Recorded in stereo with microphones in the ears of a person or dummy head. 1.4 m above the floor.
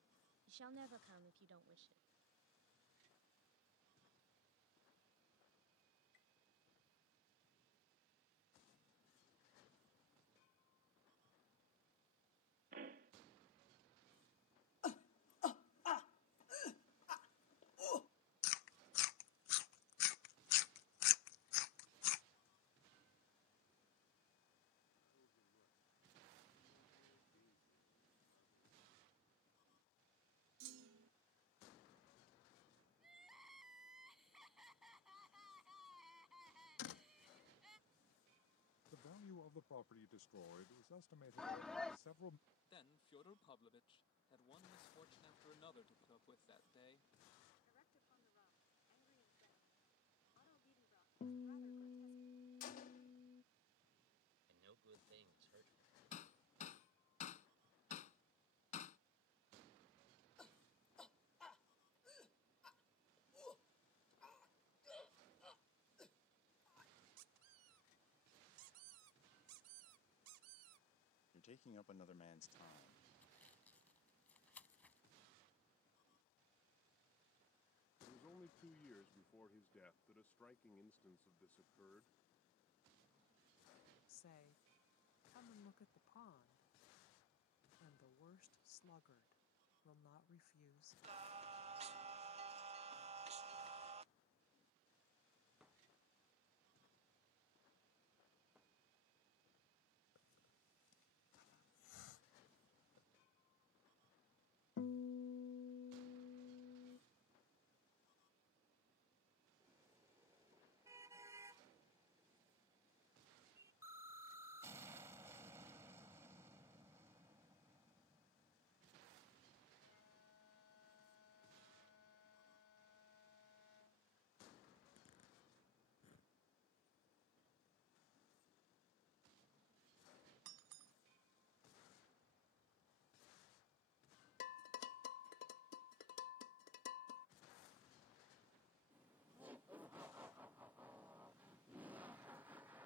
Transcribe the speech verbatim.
You shall never come if you don't wish it. The value of the property destroyed is estimated at several... Then Fyodor Pavlovich had one misfortune after another to put up with that day. Erect upon the rock, angry and dead. Otto Wiedenbrock was rather grotesque. And no good thing is hurt her. You're taking up another man's time. It was only two years before his death that a striking instance of this occurred. Say, come and look at the pond, and the worst sluggard will not refuse.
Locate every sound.
0.5 s a woman speaking: 70° right (ahead or behind)
6.1 s tapping: 65° left (ahead or behind)
12.7 s a pop: 50° right (ahead or behind)
14.8 s a shout: 40° left (ahead or behind)
18.4 s chewing: 65° left (ahead or behind)
24.8 s a man speaking: 70° left (ahead or behind)
30.6 s a clunk: 80° right
33.0 s crying: 5° left (ahead or behind)
36.8 s a door slam: 75° left (ahead or behind)
38.9 s a man speaking: 80° left
41.4 s a shout: centre (ahead or behind)
42.7 s a man speaking: 35° left (ahead or behind)
47.7 s a woman speaking: 45° left (ahead or behind)
51.2 s a guitar: 30° left (ahead or behind)
52.6 s a gunshot: 55° left (ahead or behind)
54.5 s a man speaking: 70° right (ahead or behind)
56.1 s hammering: 45° left (ahead or behind)
60.4 s a shout: 10° left (ahead or behind)
67.2 s a squeak: 80° right
71.3 s a man speaking: 45° left (ahead or behind)
73.2 s sawing: 10° left (ahead or behind)
78.0 s a man speaking: 15° left (ahead or behind)
84.1 s a woman speaking: 55° left (ahead or behind)
91.0 s singing: 35° right (ahead or behind)
95.6 s a thud: 5° right (ahead or behind)
100.2 s a hiss: 85° left
104.8 s a guitar: 65° left (ahead or behind)
109.6 s a car horn: 20° right (ahead or behind)
113.8 s an explosion: 15° right (ahead or behind)
119.8 s a violin: 85° left
124.8 s a zipper: 35° left (ahead or behind)
130.4 s breaking glass: 70° right (ahead or behind)
134.4 s dishes clattering: 65° left (ahead or behind)
138.9 s laughter: 10° right (ahead or behind)